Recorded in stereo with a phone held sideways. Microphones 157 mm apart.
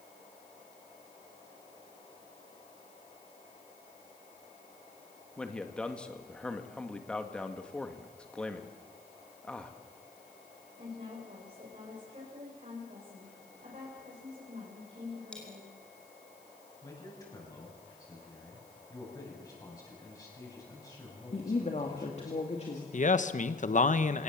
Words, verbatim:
When he had done so, the hermit humbly bowed down before him, exclaiming, "Ah! And now, thus, that thou hast carefully found a blessing, a bad presence of mind came to her aid." My dear Twemlow, said Mary, your ready response to Anastasia's unceremonious... He even offered to mortgage his... He asked me to lie in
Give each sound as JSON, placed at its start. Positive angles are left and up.
{"t": 5.4, "sound": "a man speaking", "side_deg": 5, "distance_m": 1.9}
{"t": 10.8, "sound": "a woman speaking", "side_deg": -45, "distance_m": 5.0}
{"t": 15.3, "sound": "a dropped coin", "side_deg": 5, "distance_m": 4.0}
{"t": 16.8, "sound": "a man speaking", "side_deg": 20, "distance_m": 8.0}
{"t": 21.3, "sound": "a woman speaking", "side_deg": 45, "distance_m": 2.5}
{"t": 22.9, "sound": "a man speaking", "side_deg": 55, "distance_m": 1.1}